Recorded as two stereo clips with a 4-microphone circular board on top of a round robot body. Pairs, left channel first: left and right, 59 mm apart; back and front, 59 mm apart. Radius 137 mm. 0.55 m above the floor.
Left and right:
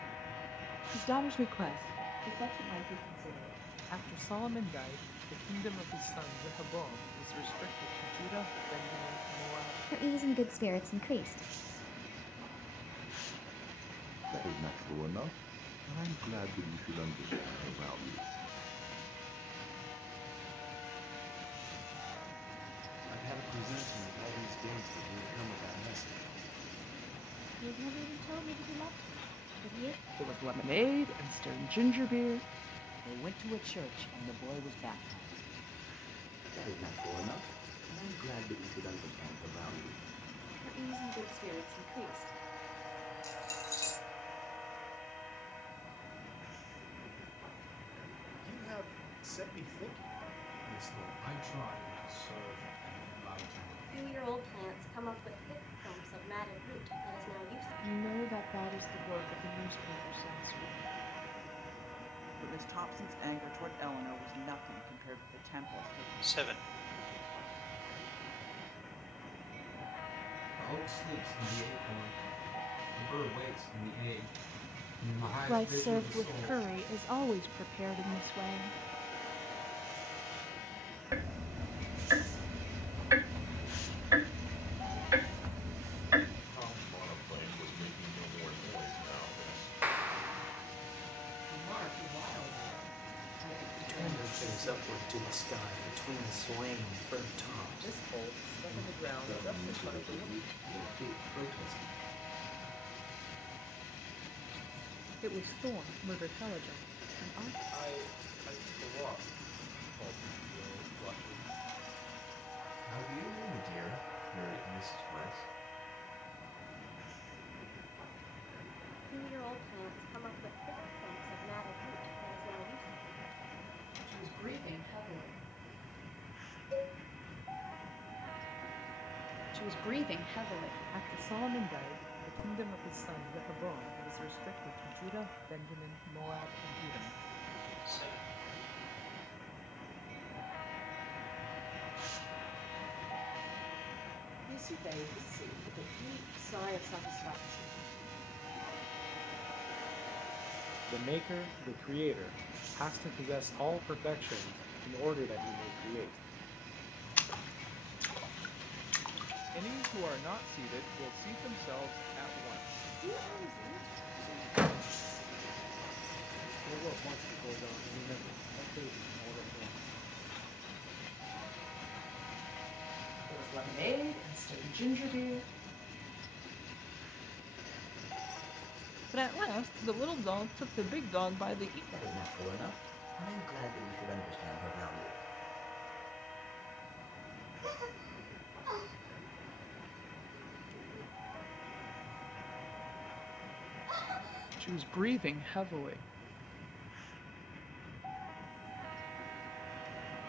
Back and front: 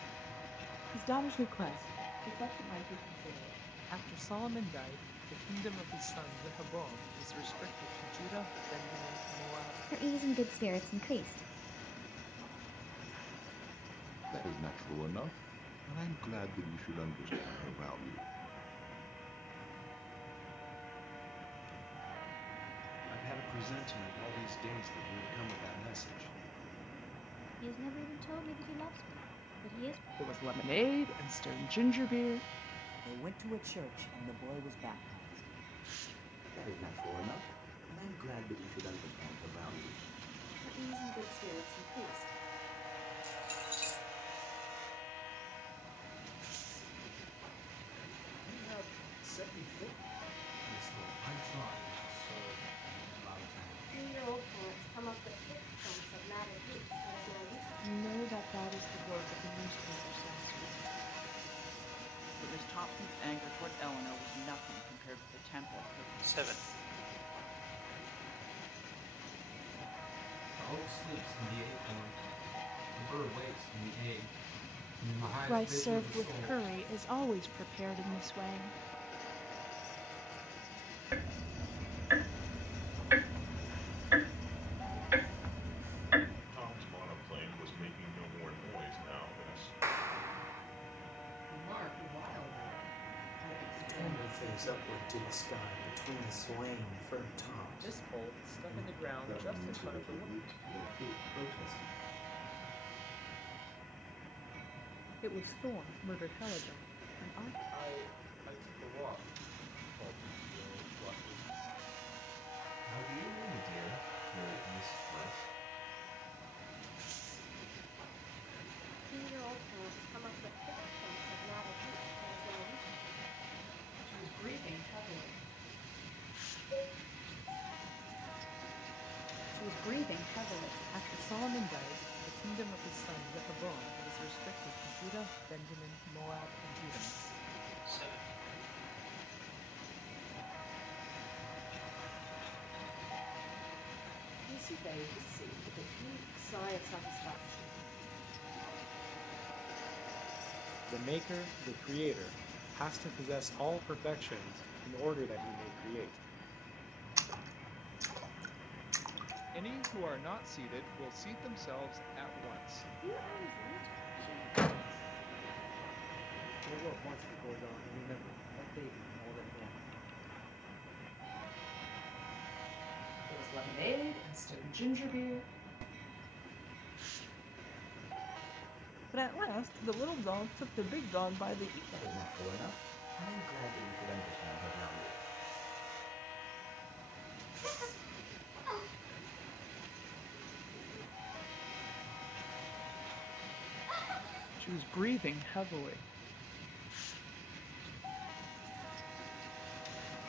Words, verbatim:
His daughter's request, he felt it might be considered. After Solomon died, the kingdom of his son Rehoboam was restricted to Judah, Benjamin, and Moab. Her ease and good spirits increased. That is natural enough, and I'm glad that you should understand her value. I've had a presentiment all these days that you would come with that message. He has never even told me that he loved me, but he is. There was lemonade and stirring ginger beer. They went to a church, and the boy was baptized. That is natural enough, and I'm glad that you should understand her value. Her ease and good spirits increased. You have set me free. Yes, Lord. I tried, sir, loud. Two-year-old parents come up with hit songs that matter weeks that is now useful. You know that that is the work of the newspaper censor. But Miss Thompson's anger toward Eleanor was nothing compared with the temper of her. Seven. The oak sleeps in the acorn. The bird wakes in the egg. And in the highest rice served with soul, curry is always prepared in this way. Tom's monoplane was making no more noise now, Miss. Mark wildly. I turned their face upward to the sky between the swaying fur tops. Miss Holt stuck in the ground just in front of the window. Their feet protested. It was Thorne murdered Helijon, and I... I... I took a walk, faltered Jill, flushing. How do you mean, dear? Queried Missus West. Two-year-old parents come up with thick chunks of matted meat that is now used to them. She was breathing heavily. She was breathing heavily. After Solomon died, the kingdom of his son Rehoboam was restricted to Judah, Benjamin, Moab, and Edom. Seven. He surveyed the scene with a deep sigh of satisfaction. The Maker, the Creator, has to possess all perfections in order that he may create. Any who are not seated will seat themselves at once. You are always late, Jack. Get well once before dawn, and remember, that baby already naps. There was lemonade and stirring ginger beer. But at last, the little dog took the big dog by the ear. That is natural enough, and I'm glad that you should understand her value. She was breathing heavily.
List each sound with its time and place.
0.9 s a woman speaking: 125° left, 1.0 m; by 3.6 s 115° right, 2.5 m
3.9 s a woman speaking: 105° left, 0.7 m
9.9 s a woman speaking: 125° left, 0.8 m
14.3 s a man speaking: 105° right, 1.2 m
17.3 s a cough: 40° left, 3.5 m
23.1 s a man speaking: 105° right, 2 m
27.6 s a woman speaking: 130° right, 1.1 m
30.2 s a woman speaking: 120° right, 0.6 m
33.0 s a man speaking: 20° left, 0.8 m
36.5 s a man speaking: 40° left, 2.5 m
40.6 s a woman speaking: 20° right, 2.5 m
43.2 s keys jangling: 55° left, 2.5 m
48.4 s a man speaking: straight behind, 2 m
51.2 s a man speaking: 10° right, 6.5 m
53.9 s a woman speaking: 175° left, 2.5 m
57.8 s a woman speaking: 135° left, 1.1 m
62.4 s a woman speaking: 110° right, 1.1 m
66.2 s a man speaking: 5° left, 0.8 m
70.6 s a man speaking: 60° left, 5.5 m
75.5 s a woman speaking: 80° right, 0.8 m
81.1 s ticking: 50° right, 0.6 m
86.5 s a man speaking: 65° left, 2.5 m
89.8 s a clap: 30° right, 1.8 m
91.5 s a woman speaking: 10° right, 6.5 m
93.8 s a man speaking: 165° right, 3 m
97.8 s a man speaking: 100° left, 1.6 m
99.3 s a man speaking: straight ahead, 6.5 m
105.2 s a woman speaking: 140° right, 0.9 m
107.7 s a man speaking: straight ahead, 3 m
112.9 s a man speaking: 5° left, 6.5 m
119.1 s a woman speaking: 35° left, 1.7 m
124.1 s a woman speaking: 70° right, 5 m
126.7 s a cowbell: 175° left, 2 m
129.5 s a woman speaking: 170° left, 1.7 m
130.9 s a woman speaking: 110° right, 0.7 m
137.8 s a man speaking: 55° left, 5.5 m
144.5 s a woman speaking: 130° right, 2.5 m
150.9 s a man speaking: 75° right, 1.1 m
157.2 s a splash: 25° left, 0.5 m
159.5 s a woman speaking: 90° right, 0.8 m
163.0 s a woman speaking: 120° right, 1.4 m
164.5 s a door slam: 130° right, 0.7 m
166.7 s a man speaking: 125° left, 1.5 m
173.3 s a woman speaking: 35° right, 4 m
179.1 s a woman speaking: 160° left, 0.8 m
181.9 s a man speaking: 5° left, 4.5 m
187.6 s a gasp: 80° right, 1.4 m
194.6 s a woman speaking: 155° right, 0.7 m